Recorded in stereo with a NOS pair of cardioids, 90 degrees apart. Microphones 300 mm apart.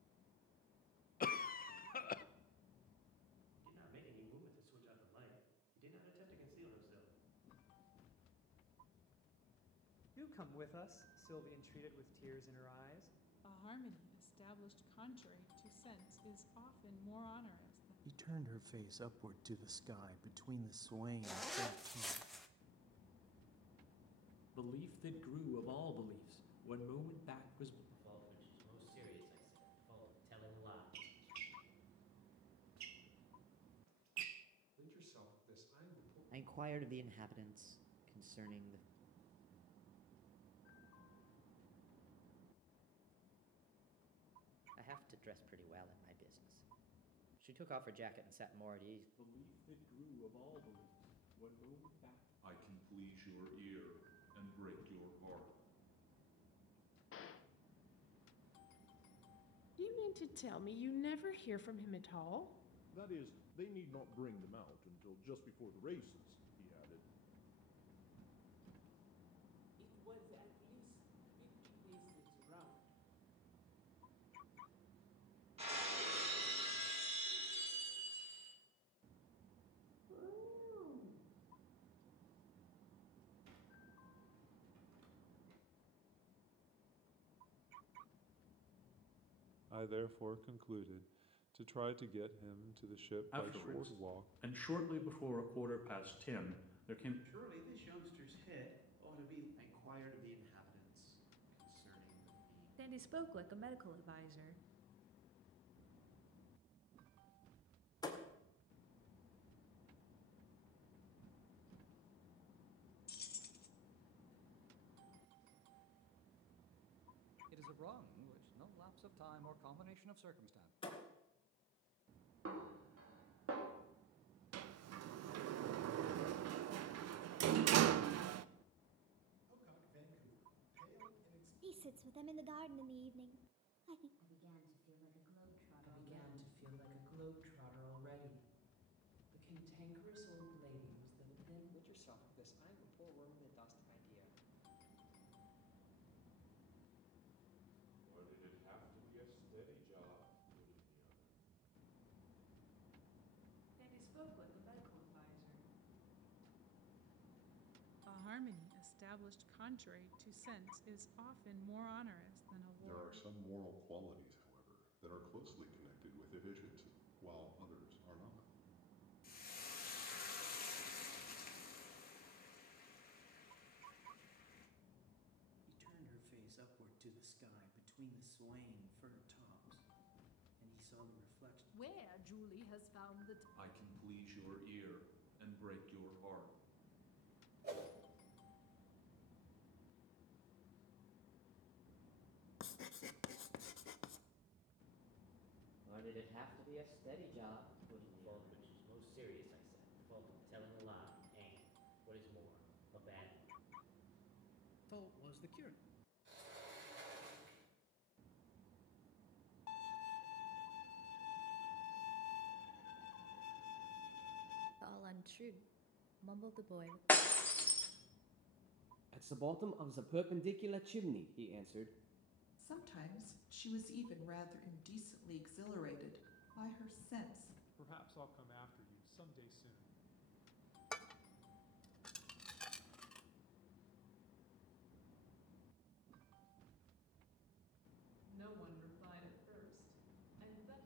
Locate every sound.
1.2 s a cough: 30° left, 0.8 m
3.6 s a man speaking: 70° right, 4 m
10.2 s a man speaking: 10° left, 1.7 m
13.4 s a woman speaking: 20° left, 1.2 m
18.1 s a man speaking: 15° right, 0.6 m
21.2 s a zipper: straight ahead, 1.3 m
24.6 s a man speaking: 55° left, 1.2 m
27.9 s a man speaking: 35° right, 6 m
30.9 s a squeak: 65° right, 0.9 m
34.8 s a man speaking: 65° right, 4 m
36.3 s a man speaking: 25° right, 0.6 m
44.8 s a man speaking: 30° right, 0.8 m
49.2 s a man speaking: 25° left, 2.5 m
52.4 s a man speaking: 45° right, 3 m
57.1 s a gunshot: 45° left, 0.9 m
59.8 s a woman speaking: 40° left, 0.8 m
62.9 s a man speaking: 30° left, 0.6 m
69.8 s a woman speaking: 15° right, 3.5 m
75.6 s breaking glass: 20° right, 4.5 m
80.1 s a cat meowing: 50° right, 2.5 m
83.5 s a sliding door: 65° right, 2.5 m
89.7 s a man speaking: 20° right, 0.6 m
93.3 s a man speaking: 5° left, 2 m
97.2 s a man speaking: 40° right, 3.5 m
99.6 s a man speaking: 45° right, 3 m
102.8 s a woman speaking: 45° right, 1.1 m
108.0 s a thud: 15° left, 2 m
113.1 s keys jangling: 30° left, 1.1 m
117.5 s a man speaking: 65° right, 0.9 m
120.8 s a thud: 15° left, 3.5 m
122.5 s a snare drum: 50° right, 3 m
124.5 s a sliding door: 60° right, 0.6 m
129.5 s a man speaking: 40° right, 7 m
131.6 s a woman speaking: 20° right, 0.6 m
134.2 s a woman speaking: 60° right, 2.5 m
135.8 s a woman speaking: 40° right, 6 m
141.7 s a man speaking: 20° left, 3 m
148.1 s a man speaking: 30° right, 4.5 m
153.8 s a woman speaking: 65° right, 3.5 m
158.1 s a woman speaking: 40° right, 0.6 m
162.8 s a man speaking: 20° right, 3 m
169.2 s frying: 30° left, 2 m
175.7 s a man speaking: 35° right, 2.5 m
181.7 s a woman speaking: 55° left, 1.1 m
183.6 s a man speaking: 60° right, 3 m
187.6 s a whoosh: 35° right, 5.5 m
192.6 s writing: 45° left, 0.7 m
195.9 s a man speaking: 25° right, 2.5 m
198.1 s a man speaking: 30° right, 5.5 m
204.9 s a man speaking: 30° left, 1.2 m
206.2 s a sliding door: 40° right, 4 m
209.7 s a violin: 65° left, 0.8 m
214.8 s a woman speaking: 30° right, 0.8 m
217.1 s breaking glass: 5° left, 2 m
219.1 s a man speaking: 20° right, 0.7 m
222.6 s a woman speaking: 55° left, 1.7 m
227.8 s a man speaking: 15° left, 1.2 m
230.9 s dishes clattering: straight ahead, 0.8 m
238.3 s a woman speaking: 60° right, 6.5 m